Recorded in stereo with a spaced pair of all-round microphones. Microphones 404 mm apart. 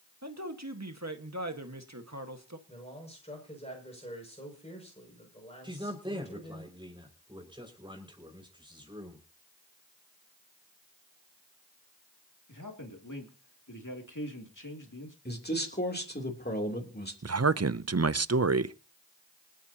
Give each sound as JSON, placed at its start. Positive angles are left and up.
{"t": 0.2, "sound": "a man speaking", "side_deg": -40, "distance_m": 1.7}
{"t": 2.7, "sound": "a man speaking", "side_deg": 15, "distance_m": 6.5}
{"t": 5.6, "sound": "a man speaking", "side_deg": -10, "distance_m": 5.5}
{"t": 12.5, "sound": "a man speaking", "side_deg": 50, "distance_m": 3.0}
{"t": 15.2, "sound": "a man speaking", "side_deg": 25, "distance_m": 3.0}
{"t": 17.2, "sound": "a man speaking", "side_deg": -40, "distance_m": 0.5}